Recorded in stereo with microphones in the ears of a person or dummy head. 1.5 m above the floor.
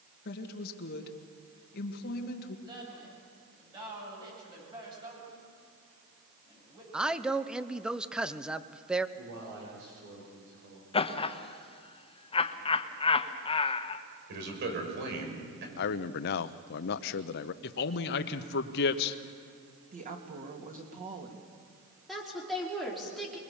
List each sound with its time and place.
0.2 s a woman speaking: 55° left (ahead or behind), 2 m
2.6 s a woman speaking: 20° right (ahead or behind), 10 m
6.9 s a man speaking: 5° right (ahead or behind), 0.8 m
9.2 s a man speaking: 70° right (ahead or behind), 4.5 m
10.9 s laughter: 30° left (ahead or behind), 1.1 m
14.3 s a man speaking: 60° right (ahead or behind), 5.5 m
15.8 s a man speaking: 60° left (ahead or behind), 0.7 m
17.6 s a man speaking: 60° left (ahead or behind), 1.2 m
19.9 s a woman speaking: 45° right (ahead or behind), 2.5 m
22.1 s a woman speaking: centre (ahead or behind), 4.5 m